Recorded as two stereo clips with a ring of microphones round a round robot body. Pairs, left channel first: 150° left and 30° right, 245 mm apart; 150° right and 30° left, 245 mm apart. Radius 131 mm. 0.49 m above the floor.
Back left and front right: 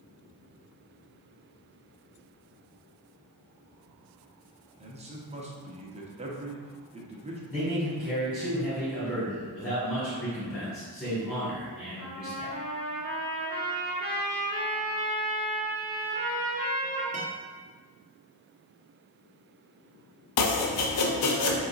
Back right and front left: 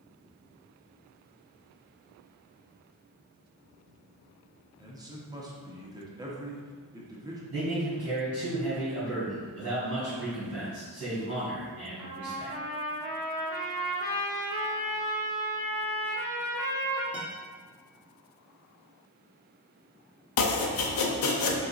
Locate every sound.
4.8 s a man speaking: 25° right, 0.8 m
7.5 s a man speaking: 55° left, 2.0 m
12.0 s a trumpet: 20° right, 1.3 m
17.1 s a guitar: 50° right, 0.9 m
20.4 s chopping: straight behind, 0.6 m